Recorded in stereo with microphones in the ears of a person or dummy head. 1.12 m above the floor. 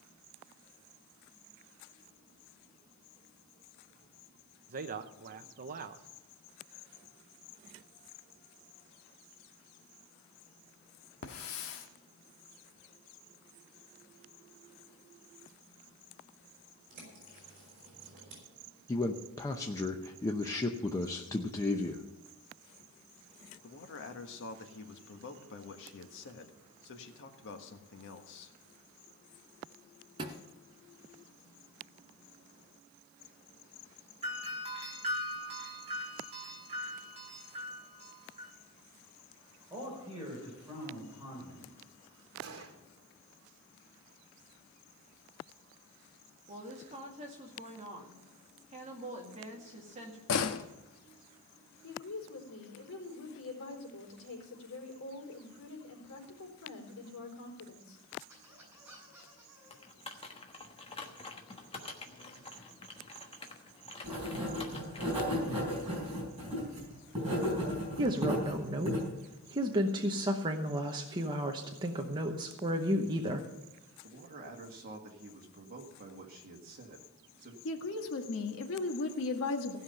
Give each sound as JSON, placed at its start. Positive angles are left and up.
{"t": 4.7, "sound": "a man speaking", "side_deg": -40, "distance_m": 0.8}
{"t": 11.2, "sound": "a hiss", "side_deg": 60, "distance_m": 1.4}
{"t": 16.9, "sound": "a bird", "side_deg": -40, "distance_m": 5.5}
{"t": 18.9, "sound": "a man speaking", "side_deg": 15, "distance_m": 0.7}
{"t": 23.6, "sound": "a man speaking", "side_deg": 65, "distance_m": 1.5}
{"t": 30.2, "sound": "a thud", "side_deg": -30, "distance_m": 1.4}
{"t": 34.2, "sound": "a doorbell", "side_deg": -30, "distance_m": 1.8}
{"t": 39.7, "sound": "a man speaking", "side_deg": -15, "distance_m": 4.0}
{"t": 42.4, "sound": "a gunshot", "side_deg": -70, "distance_m": 1.7}
{"t": 46.5, "sound": "a woman speaking", "side_deg": -30, "distance_m": 2.0}
{"t": 50.3, "sound": "a door slam", "side_deg": 70, "distance_m": 1.0}
{"t": 51.8, "sound": "a woman speaking", "side_deg": 80, "distance_m": 4.5}
{"t": 58.3, "sound": "a squeak", "side_deg": -10, "distance_m": 8.0}
{"t": 59.7, "sound": "typing on a keyboard", "side_deg": 25, "distance_m": 1.2}
{"t": 64.0, "sound": "writing", "side_deg": -20, "distance_m": 4.5}
{"t": 68.0, "sound": "a woman speaking", "side_deg": -20, "distance_m": 1.0}
{"t": 74.0, "sound": "a man speaking", "side_deg": -45, "distance_m": 2.0}
{"t": 77.7, "sound": "a woman speaking", "side_deg": 70, "distance_m": 1.7}